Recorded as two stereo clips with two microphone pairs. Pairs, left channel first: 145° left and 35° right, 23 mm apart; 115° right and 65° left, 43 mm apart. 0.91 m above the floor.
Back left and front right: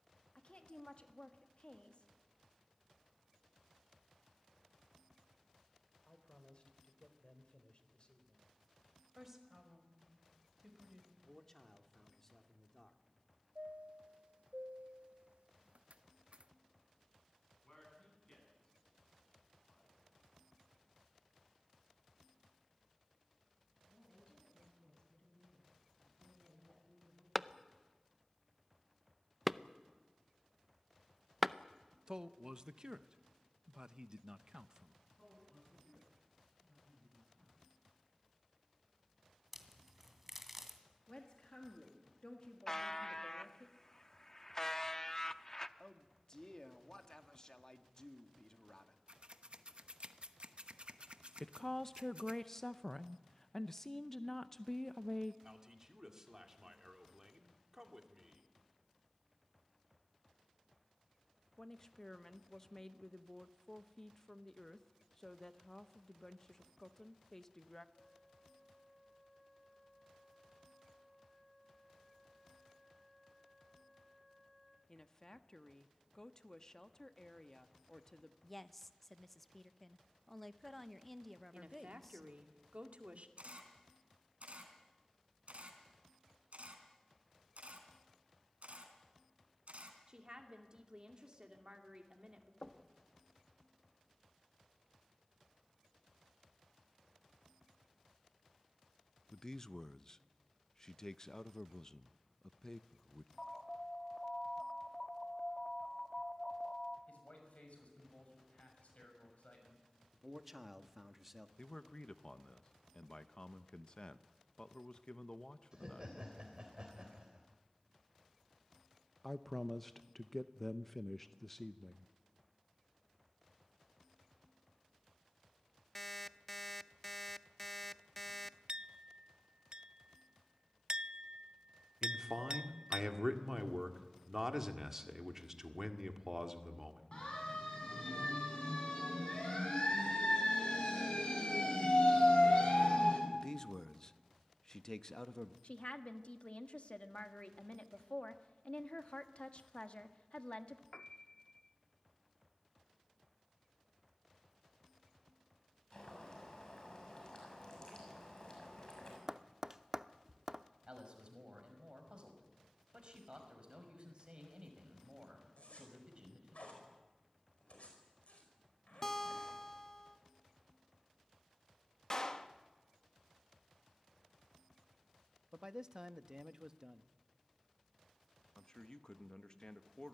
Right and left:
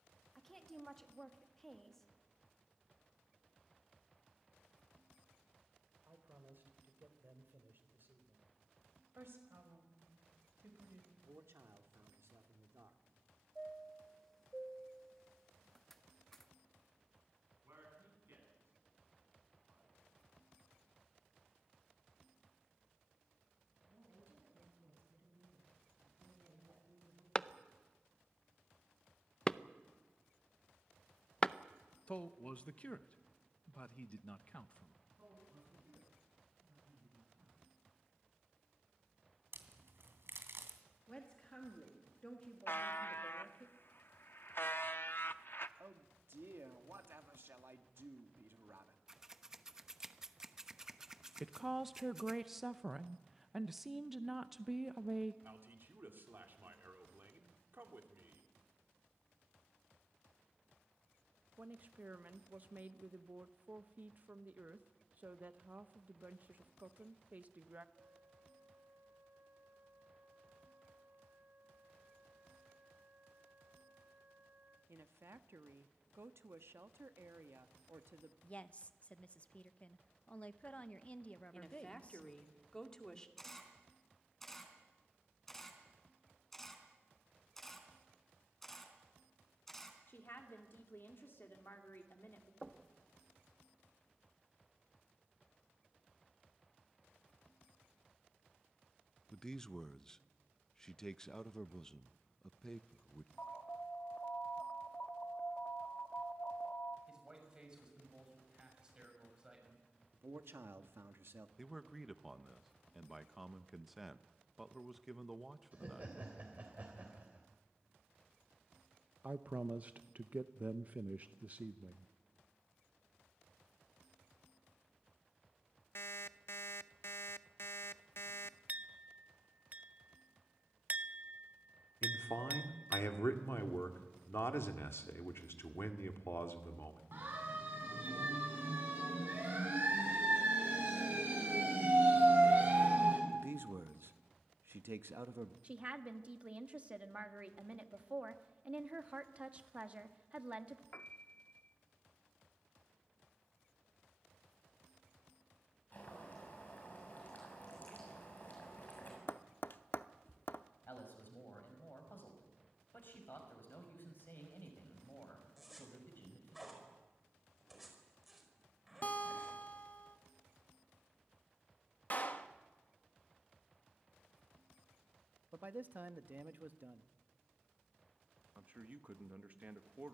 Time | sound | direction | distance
0.3 | a woman speaking | 165° left | 1.9 m
6.0 | a man speaking | 100° left | 3 m
9.2 | a woman speaking | 40° left | 4.5 m
11.2 | a man speaking | 75° left | 2 m
13.6 | a chime | 35° right | 0.6 m
17.6 | a man speaking | 90° left | 10 m
23.9 | a woman speaking | 95° left | 6.5 m
27.4 | a clap | 140° right | 0.6 m
32.1 | a man speaking | 75° right | 0.8 m
35.2 | a man speaking | 105° left | 9 m
39.5 | a crack | 45° left | 2.5 m
41.1 | a woman speaking | straight behind | 2 m
42.7 | a buzzer | 150° right | 0.8 m
45.8 | a man speaking | 90° left | 1.8 m
49.1 | scissors | 10° right | 1.1 m
51.4 | a woman speaking | 140° left | 0.6 m
55.4 | a man speaking | 30° left | 2.5 m
61.6 | a woman speaking | 90° left | 1.0 m
68.0 | a flute | 90° left | 5 m
74.9 | a woman speaking | 80° left | 1.1 m
78.4 | a woman speaking | 145° right | 0.8 m
81.5 | a woman speaking | 40° right | 1.9 m
83.4 | a camera shutter | 35° right | 3.5 m
90.1 | a woman speaking | 85° right | 2.5 m
92.6 | knocking | 155° left | 1.4 m
99.3 | a man speaking | 175° left | 0.6 m
103.4 | an alarm | 155° right | 1.6 m
107.1 | a man speaking | 135° left | 6.5 m
110.1 | a man speaking | 45° left | 1.3 m
111.6 | a man speaking | 150° left | 0.8 m
115.7 | laughter | 15° left | 3 m
119.2 | a man speaking | 80° left | 0.6 m
126.0 | an alarm clock | 140° right | 0.6 m
128.7 | a clink | 15° left | 0.5 m
132.0 | a man speaking | 105° right | 1.9 m
137.1 | a siren | 100° left | 7.5 m
143.3 | a man speaking | 85° left | 0.9 m
145.6 | a woman speaking | 125° left | 1.5 m
150.9 | a piano | 165° right | 0.8 m
155.9 | boiling | 165° right | 6.5 m
159.3 | tapping | 100° right | 0.6 m
160.9 | a man speaking | 80° right | 5.5 m
165.6 | a zipper | 150° left | 5 m
169.0 | a guitar | 150° right | 1.1 m
172.1 | a clap | 160° right | 1.3 m
175.5 | a man speaking | 25° left | 0.9 m
178.6 | a man speaking | 110° left | 1.5 m